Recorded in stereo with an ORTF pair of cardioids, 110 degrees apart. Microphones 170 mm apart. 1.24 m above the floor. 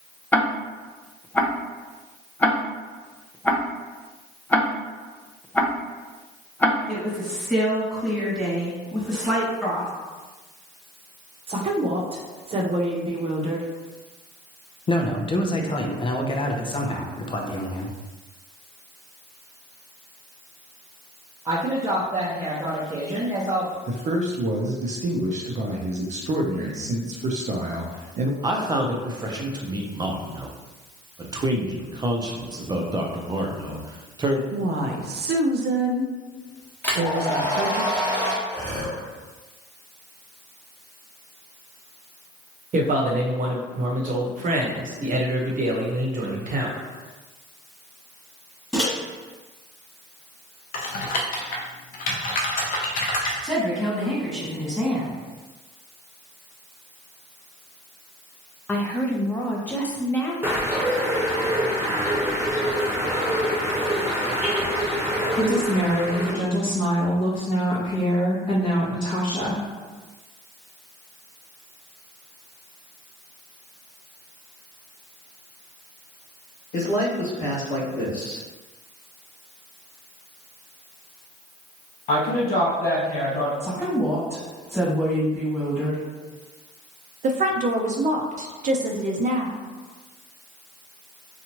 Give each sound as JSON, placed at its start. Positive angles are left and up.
{"t": 0.3, "sound": "ticking", "azimuth_deg": 10, "distance_m": 0.5}
{"t": 6.9, "sound": "a woman speaking", "azimuth_deg": 0, "distance_m": 1.7}
{"t": 11.5, "sound": "a woman speaking", "azimuth_deg": -35, "distance_m": 0.9}
{"t": 14.9, "sound": "a man speaking", "azimuth_deg": 30, "distance_m": 0.5}
{"t": 21.5, "sound": "a woman speaking", "azimuth_deg": -20, "distance_m": 0.7}
{"t": 23.9, "sound": "a man speaking", "azimuth_deg": -45, "distance_m": 0.5}
{"t": 28.4, "sound": "a man speaking", "azimuth_deg": -25, "distance_m": 0.6}
{"t": 34.5, "sound": "a woman speaking", "azimuth_deg": -70, "distance_m": 0.5}
{"t": 36.8, "sound": "a hair dryer", "azimuth_deg": 10, "distance_m": 1.1}
{"t": 38.5, "sound": "breathing", "azimuth_deg": 10, "distance_m": 1.2}
{"t": 42.7, "sound": "a man speaking", "azimuth_deg": -50, "distance_m": 0.9}
{"t": 48.7, "sound": "a microwave", "azimuth_deg": 0, "distance_m": 1.7}
{"t": 50.7, "sound": "typing on a keyboard", "azimuth_deg": 55, "distance_m": 0.7}
{"t": 53.4, "sound": "a woman speaking", "azimuth_deg": 0, "distance_m": 1.7}
{"t": 58.7, "sound": "a woman speaking", "azimuth_deg": 10, "distance_m": 0.7}
{"t": 60.4, "sound": "a bird", "azimuth_deg": -10, "distance_m": 0.9}
{"t": 65.3, "sound": "a woman speaking", "azimuth_deg": 25, "distance_m": 0.9}
{"t": 76.7, "sound": "a man speaking", "azimuth_deg": 55, "distance_m": 1.3}
{"t": 82.1, "sound": "a woman speaking", "azimuth_deg": 65, "distance_m": 1.5}
{"t": 83.6, "sound": "a woman speaking", "azimuth_deg": 0, "distance_m": 1.7}
{"t": 87.2, "sound": "a woman speaking", "azimuth_deg": -45, "distance_m": 0.5}